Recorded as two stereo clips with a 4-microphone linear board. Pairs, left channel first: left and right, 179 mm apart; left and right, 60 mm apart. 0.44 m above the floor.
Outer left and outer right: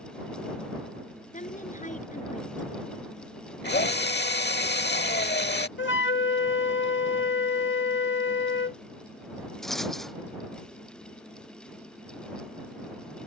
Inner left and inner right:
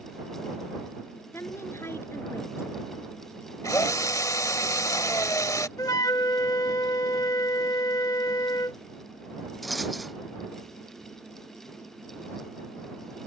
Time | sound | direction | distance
1.3 | a woman speaking | 45° left (ahead or behind) | ?
3.6 | a drill | 65° left (ahead or behind) | ?
5.8 | a flute | 85° left | ?
9.6 | a rattle | centre (ahead or behind) | ?